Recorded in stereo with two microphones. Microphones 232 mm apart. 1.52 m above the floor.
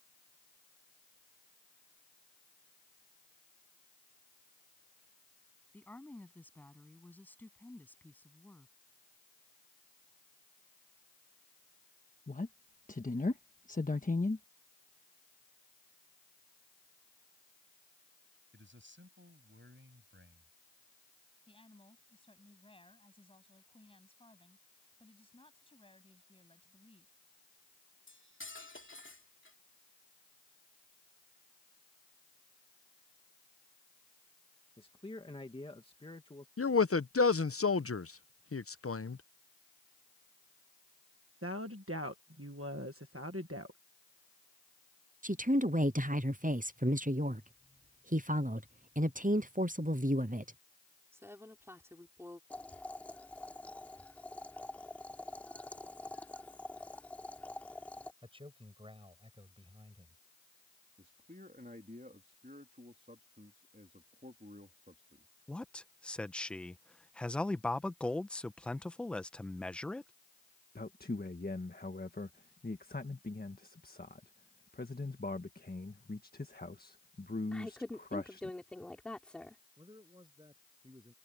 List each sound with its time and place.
5.7 s a woman speaking: 5° left (ahead or behind)
12.3 s a woman speaking: 35° left (ahead or behind)
18.5 s a man speaking: 55° right (ahead or behind)
21.5 s a woman speaking: 20° left (ahead or behind)
28.1 s cutlery clinking: 60° left (ahead or behind)
34.8 s a man speaking: 25° left (ahead or behind)
36.6 s a man speaking: 70° left (ahead or behind)
41.4 s a woman speaking: 70° right (ahead or behind)
45.2 s a woman speaking: 35° right (ahead or behind)
51.1 s a woman speaking: 10° right (ahead or behind)
52.5 s boiling: 5° left (ahead or behind)
58.2 s a man speaking: 25° right (ahead or behind)
61.0 s a man speaking: 35° right (ahead or behind)
65.5 s a man speaking: 5° left (ahead or behind)
70.8 s a man speaking: 40° left (ahead or behind)
77.5 s a woman speaking: 5° left (ahead or behind)
79.8 s a man speaking: 20° right (ahead or behind)